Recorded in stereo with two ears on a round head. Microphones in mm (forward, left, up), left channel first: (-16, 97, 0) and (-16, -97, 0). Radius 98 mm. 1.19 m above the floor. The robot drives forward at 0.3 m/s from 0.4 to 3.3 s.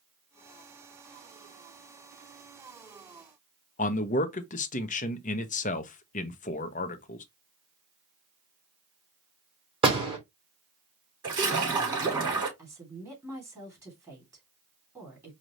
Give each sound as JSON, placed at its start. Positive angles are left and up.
{"t": 3.8, "sound": "a man speaking", "side_deg": 35, "distance_m": 0.6}
{"t": 9.8, "sound": "a door slam", "side_deg": -25, "distance_m": 3.0}
{"t": 11.2, "sound": "a splash", "side_deg": -20, "distance_m": 3.5}
{"t": 12.6, "sound": "a woman speaking", "side_deg": -15, "distance_m": 3.0}